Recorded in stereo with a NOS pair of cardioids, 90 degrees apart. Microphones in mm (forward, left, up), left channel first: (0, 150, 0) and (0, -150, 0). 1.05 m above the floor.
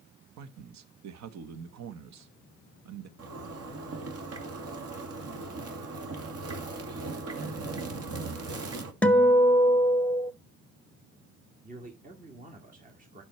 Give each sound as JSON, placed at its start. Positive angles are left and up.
{"t": 0.4, "sound": "a man speaking", "azimuth_deg": -65, "distance_m": 1.2}
{"t": 3.2, "sound": "a zipper", "azimuth_deg": -55, "distance_m": 2.5}
{"t": 9.0, "sound": "a guitar", "azimuth_deg": 5, "distance_m": 1.1}
{"t": 11.6, "sound": "a man speaking", "azimuth_deg": -25, "distance_m": 2.0}